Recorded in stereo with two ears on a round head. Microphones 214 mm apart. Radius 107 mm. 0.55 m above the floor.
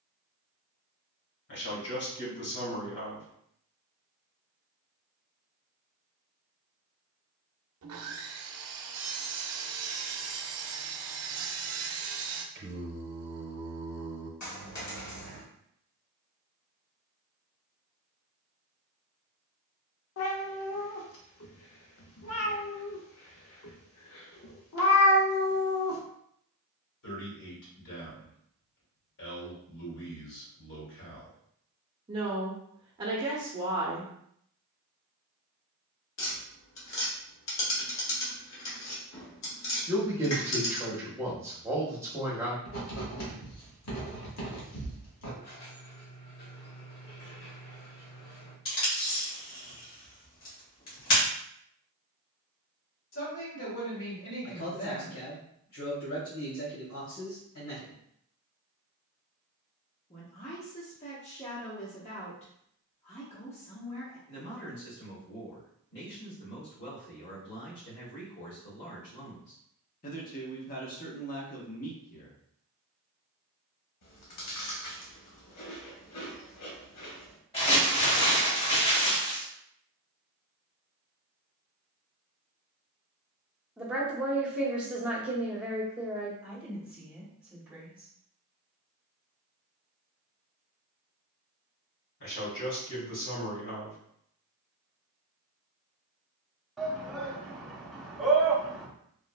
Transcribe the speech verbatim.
I shall just give the summary of thirty-eight down. L. Louise locale. No, and I guess why. You'll begin to take charge at once of all that's going on. I called the taxi cab, drove direct to the executive offices, and met him. When I suspect Shadow is about, I go somewhere. In the modern system of war, nations the most wealthy are obliged to have recourse to large loans. Hitherto, we've had a certain lack of meat here. The breadth of one of your fingers does not give me a very clear idea. I didn't see it, said Grace. I shall just give the summary of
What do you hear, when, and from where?
1.5 s a man speaking: 50° left (ahead or behind), 1.5 m
7.8 s sawing: 65° right (ahead or behind), 0.5 m
12.6 s singing: 50° right (ahead or behind), 0.8 m
14.4 s a dropped coin: 65° left (ahead or behind), 1.3 m
20.2 s a cat meowing: 65° left (ahead or behind), 0.7 m
27.0 s a man speaking: 60° left (ahead or behind), 2.0 m
32.1 s a woman speaking: 20° right (ahead or behind), 0.7 m
36.2 s tapping: 60° left (ahead or behind), 1.2 m
39.9 s a man speaking: 10° right (ahead or behind), 1.0 m
42.6 s writing: 75° left (ahead or behind), 1.3 m
45.4 s a squeak: 70° left (ahead or behind), 1.5 m
48.6 s tape being pulled: 60° left (ahead or behind), 1.8 m
53.1 s a woman speaking: 55° left (ahead or behind), 1.9 m
54.4 s a man speaking: 65° left (ahead or behind), 2.0 m
60.1 s a woman speaking: 30° left (ahead or behind), 0.8 m
64.3 s a man speaking: 50° left (ahead or behind), 1.5 m
70.0 s a man speaking: 35° left (ahead or behind), 0.8 m
74.0 s chewing: 75° left (ahead or behind), 0.9 m
77.5 s crumpling: 25° left (ahead or behind), 1.5 m
83.8 s a woman speaking: 5° right (ahead or behind), 0.9 m
86.4 s a woman speaking: 5° right (ahead or behind), 1.0 m
92.2 s a man speaking: 55° left (ahead or behind), 1.9 m
96.8 s a shout: centre (ahead or behind), 0.9 m